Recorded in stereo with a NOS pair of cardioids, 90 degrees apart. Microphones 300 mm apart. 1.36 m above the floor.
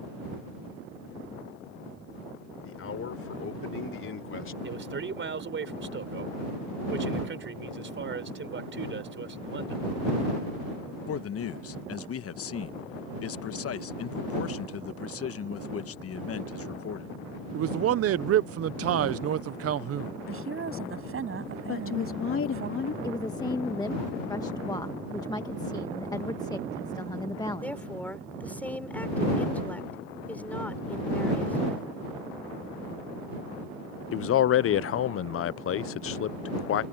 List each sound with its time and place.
2.6 s a man speaking: 50° left; by 4.5 s 45° left
4.6 s a man speaking: 40° right
11.1 s a man speaking: 55° left
17.5 s a man speaking: 55° right
20.3 s a woman speaking: 50° right
21.7 s a woman speaking: 45° left
23.0 s a woman speaking: 15° left
27.6 s a woman speaking: 5° left
34.1 s a man speaking: 50° left